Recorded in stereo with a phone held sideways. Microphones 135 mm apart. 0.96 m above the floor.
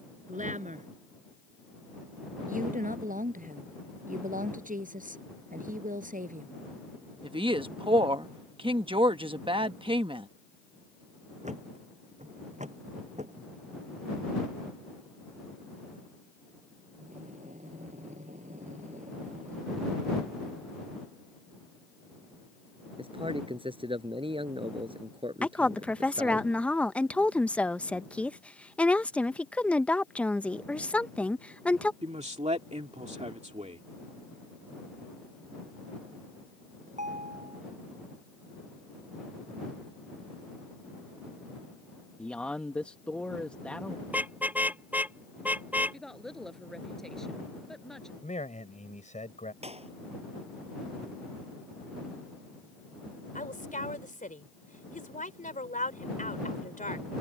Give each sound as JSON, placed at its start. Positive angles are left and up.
{"t": 0.3, "sound": "a woman speaking", "side_deg": -70}
{"t": 2.5, "sound": "a woman speaking", "side_deg": -90}
{"t": 7.2, "sound": "a woman speaking", "side_deg": -40}
{"t": 11.4, "sound": "a thud", "side_deg": -65}
{"t": 17.0, "sound": "breathing", "side_deg": -65}
{"t": 23.0, "sound": "a man speaking", "side_deg": -40}
{"t": 25.4, "sound": "a woman speaking", "side_deg": 10}
{"t": 32.0, "sound": "a man speaking", "side_deg": -55}
{"t": 36.9, "sound": "a ringtone", "side_deg": -70}
{"t": 42.2, "sound": "a man speaking", "side_deg": 10}
{"t": 44.1, "sound": "a car horn", "side_deg": -10}
{"t": 45.9, "sound": "a woman speaking", "side_deg": 5}
{"t": 48.2, "sound": "a man speaking", "side_deg": 65}
{"t": 49.6, "sound": "a clap", "side_deg": -50}
{"t": 53.4, "sound": "a woman speaking", "side_deg": 80}